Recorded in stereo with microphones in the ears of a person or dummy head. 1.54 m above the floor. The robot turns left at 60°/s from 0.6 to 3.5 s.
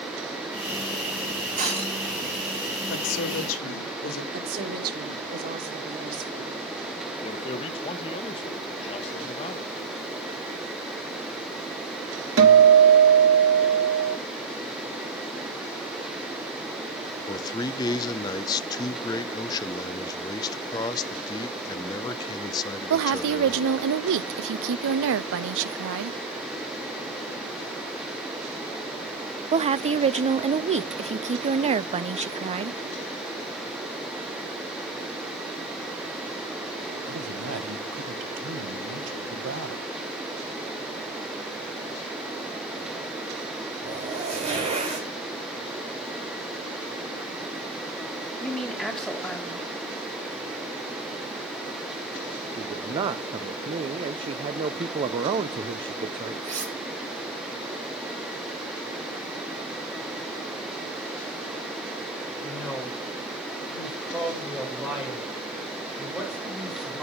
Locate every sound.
1.6 s breaking glass: 35° right (ahead or behind), 3.5 m; by 1.9 s 15° right (ahead or behind), 3.5 m
2.9 s a woman speaking: 120° left, 2 m; by 4.2 s 80° left, 2 m
4.3 s a woman speaking: 50° right (ahead or behind), 2.5 m
7.2 s a man speaking: 35° left (ahead or behind), 0.9 m
12.4 s a guitar: 75° right (ahead or behind), 2.5 m
17.3 s a man speaking: 20° left (ahead or behind), 0.5 m
22.9 s a woman speaking: 70° right (ahead or behind), 0.5 m
29.5 s a woman speaking: 35° right (ahead or behind), 0.6 m
37.1 s a man speaking: 85° right, 1.5 m
43.8 s a zipper: 35° right (ahead or behind), 4.5 m
48.4 s a woman speaking: centre (ahead or behind), 1.2 m
52.5 s a man speaking: 25° right (ahead or behind), 0.5 m
56.4 s cutlery clinking: 35° right (ahead or behind), 4 m
62.4 s a woman speaking: centre (ahead or behind), 5.5 m